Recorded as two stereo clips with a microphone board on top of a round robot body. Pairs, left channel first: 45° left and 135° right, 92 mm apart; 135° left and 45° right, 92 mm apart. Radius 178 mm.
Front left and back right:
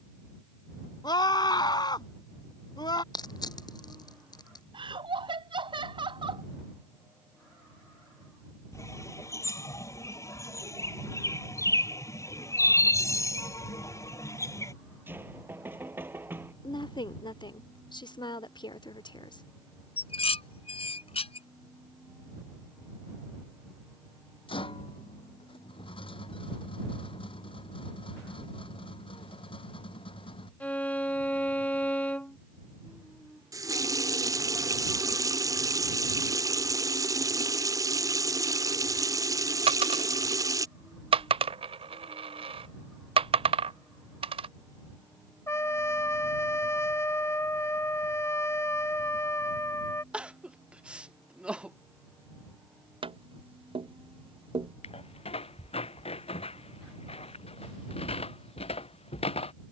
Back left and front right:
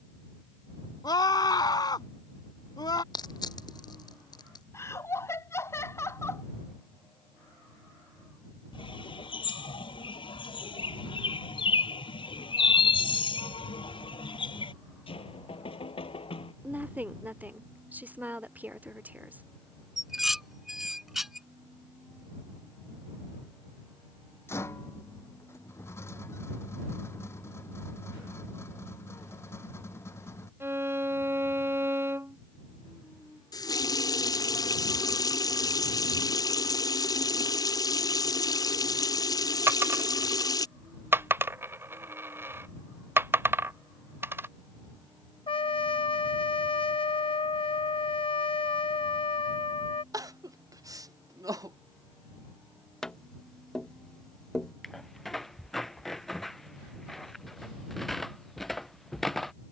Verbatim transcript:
Ah! Ah! What the hell? Nothing, nothing. She smiled at Pierre through her tears. No.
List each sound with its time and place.
1.0 s a scream: 90° left
3.1 s crushing: 90° left
4.7 s laughter: 165° right
8.7 s a bird: 105° left
15.1 s knocking: 155° left
16.6 s a woman speaking: 25° left
20.0 s dishes clattering: 40° left
24.5 s a rattle: 70° left
30.6 s a violin: 15° right
33.5 s a running tap: 175° left
39.7 s a dropped coin: 110° right
45.5 s a trumpet: 110° left
50.1 s crying: 60° right
53.0 s tapping: 140° right
54.8 s a squeak: 45° left